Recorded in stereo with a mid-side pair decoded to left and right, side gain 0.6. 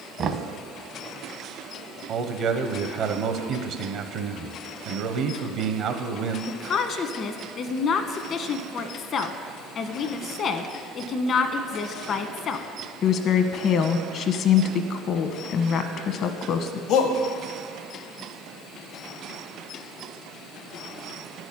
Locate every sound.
0.2 s knocking: 45° right, 0.9 m
2.1 s a man speaking: 60° right, 1.0 m
6.5 s a woman speaking: 50° left, 1.1 m
13.0 s a woman speaking: 55° left, 1.2 m
16.9 s a shout: 65° left, 1.3 m